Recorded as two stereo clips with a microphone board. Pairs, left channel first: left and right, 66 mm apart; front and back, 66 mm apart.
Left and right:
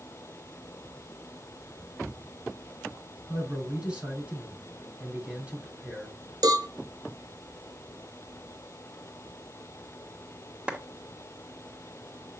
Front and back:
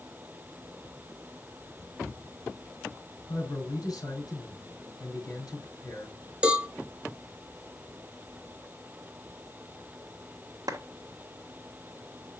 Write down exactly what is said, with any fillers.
However, we decided to move and began to prepare.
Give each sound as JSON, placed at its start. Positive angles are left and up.
{"t": 3.3, "sound": "a man speaking", "azimuth_deg": -15, "distance_m": 5.5}
{"t": 6.4, "sound": "a cowbell", "azimuth_deg": -105, "distance_m": 1.1}
{"t": 10.7, "sound": "a clap", "azimuth_deg": -160, "distance_m": 1.4}